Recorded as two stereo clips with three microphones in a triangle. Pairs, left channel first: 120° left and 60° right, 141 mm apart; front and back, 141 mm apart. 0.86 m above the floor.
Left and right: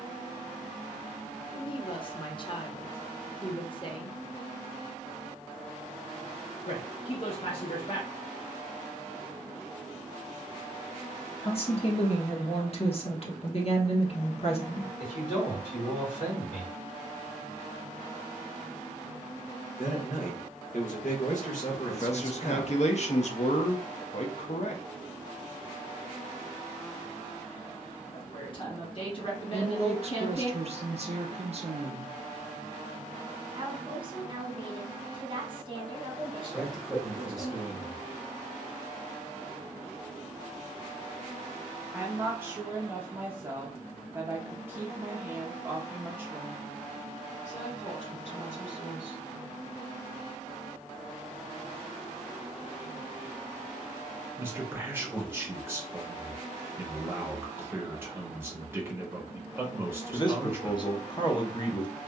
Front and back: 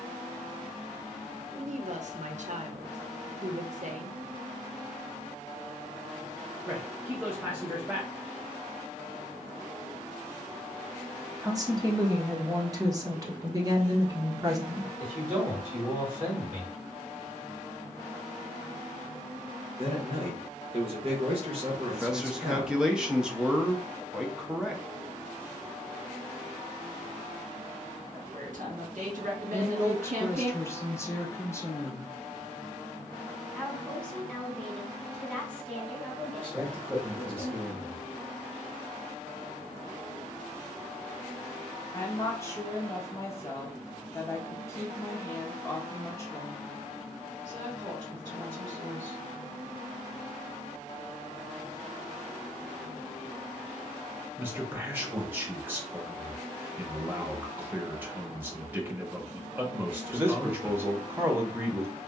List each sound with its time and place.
1.5 s a woman speaking: 165° left, 0.6 m
6.7 s a man speaking: 110° left, 0.5 m
11.4 s a woman speaking: 130° left, 0.7 m
15.0 s a man speaking: 120° left, 1.8 m
19.8 s a man speaking: 135° left, 1.1 m
21.7 s a man speaking: 95° left, 0.5 m
28.1 s a woman speaking: 170° left, 1.1 m
29.5 s a woman speaking: 65° right, 0.6 m
33.5 s a woman speaking: 80° right, 1.0 m
36.5 s a man speaking: 145° right, 0.9 m
41.9 s a woman speaking: 20° right, 0.7 m
47.5 s a woman speaking: 135° left, 1.4 m
54.4 s a man speaking: 115° right, 0.5 m
60.1 s a man speaking: 120° left, 0.6 m